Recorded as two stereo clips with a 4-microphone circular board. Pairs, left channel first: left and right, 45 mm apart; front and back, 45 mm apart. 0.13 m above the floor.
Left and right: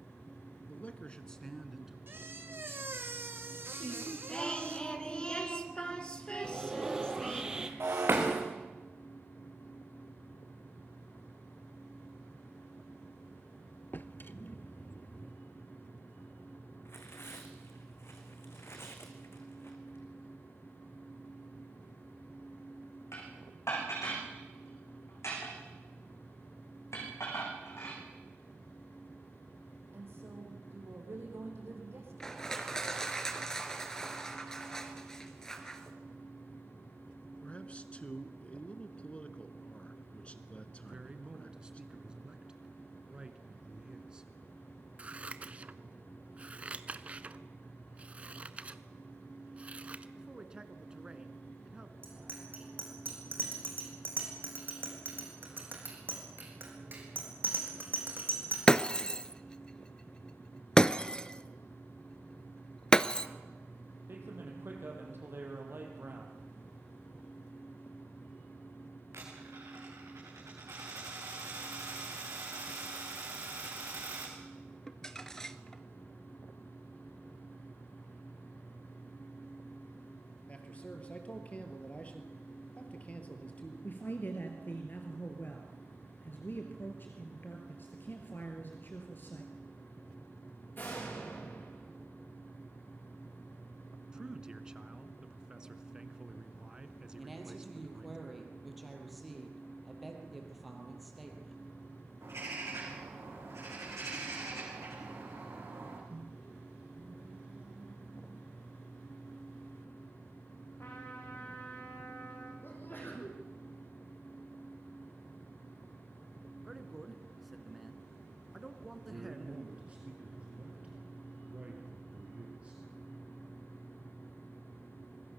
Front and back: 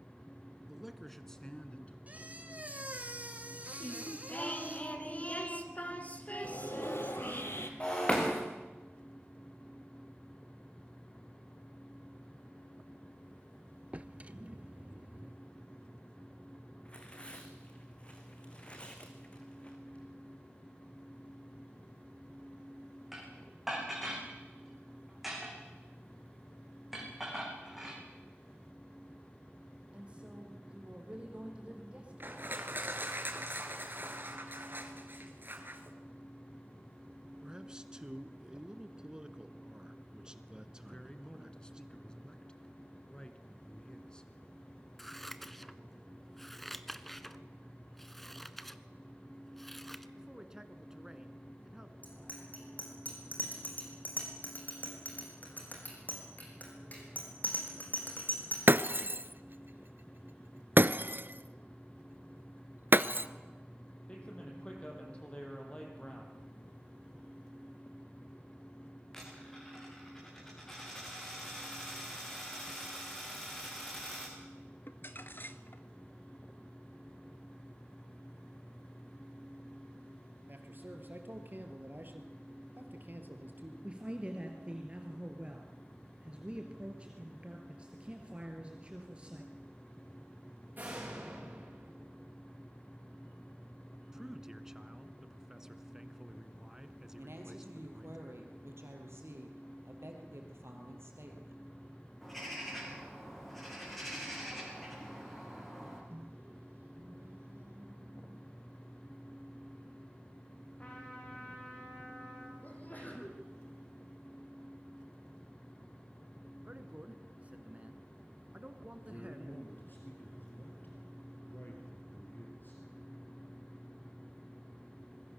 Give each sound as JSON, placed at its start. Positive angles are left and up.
{"t": 0.7, "sound": "a man speaking", "azimuth_deg": 105, "distance_m": 1.4}
{"t": 2.1, "sound": "a squeak", "azimuth_deg": -125, "distance_m": 1.8}
{"t": 3.8, "sound": "singing", "azimuth_deg": 30, "distance_m": 1.6}
{"t": 6.4, "sound": "sawing", "azimuth_deg": -15, "distance_m": 2.0}
{"t": 7.8, "sound": "breaking glass", "azimuth_deg": -60, "distance_m": 4.5}
{"t": 13.9, "sound": "a drawer", "azimuth_deg": 125, "distance_m": 0.6}
{"t": 16.9, "sound": "tearing paper", "azimuth_deg": 65, "distance_m": 2.5}
{"t": 23.1, "sound": "dishes clattering", "azimuth_deg": 95, "distance_m": 6.5}
{"t": 29.9, "sound": "a woman speaking", "azimuth_deg": -115, "distance_m": 5.0}
{"t": 32.2, "sound": "crushing", "azimuth_deg": 165, "distance_m": 2.0}
{"t": 37.4, "sound": "a man speaking", "azimuth_deg": 125, "distance_m": 1.2}
{"t": 40.8, "sound": "a man speaking", "azimuth_deg": -45, "distance_m": 1.5}
{"t": 45.0, "sound": "scissors", "azimuth_deg": -80, "distance_m": 0.8}
{"t": 50.2, "sound": "a man speaking", "azimuth_deg": -125, "distance_m": 1.3}
{"t": 52.0, "sound": "a bicycle bell", "azimuth_deg": -50, "distance_m": 4.5}
{"t": 58.7, "sound": "breaking glass", "azimuth_deg": 155, "distance_m": 0.6}
{"t": 64.1, "sound": "a man speaking", "azimuth_deg": -60, "distance_m": 5.0}
{"t": 69.1, "sound": "a dropped coin", "azimuth_deg": -80, "distance_m": 7.0}
{"t": 74.9, "sound": "crumpling", "azimuth_deg": 15, "distance_m": 1.0}
{"t": 80.5, "sound": "a man speaking", "azimuth_deg": 145, "distance_m": 3.0}
{"t": 83.8, "sound": "a man speaking", "azimuth_deg": 120, "distance_m": 2.0}
{"t": 90.8, "sound": "a door slam", "azimuth_deg": 130, "distance_m": 7.5}
{"t": 94.1, "sound": "a man speaking", "azimuth_deg": -120, "distance_m": 1.1}
{"t": 97.2, "sound": "a woman speaking", "azimuth_deg": 180, "distance_m": 4.5}
{"t": 102.2, "sound": "a bird", "azimuth_deg": -85, "distance_m": 9.5}
{"t": 106.1, "sound": "a microwave", "azimuth_deg": -150, "distance_m": 4.0}
{"t": 110.8, "sound": "a trumpet", "azimuth_deg": 60, "distance_m": 5.5}
{"t": 112.6, "sound": "a sneeze", "azimuth_deg": 50, "distance_m": 6.0}
{"t": 116.7, "sound": "a man speaking", "azimuth_deg": 180, "distance_m": 1.3}
{"t": 119.0, "sound": "a man speaking", "azimuth_deg": -35, "distance_m": 3.0}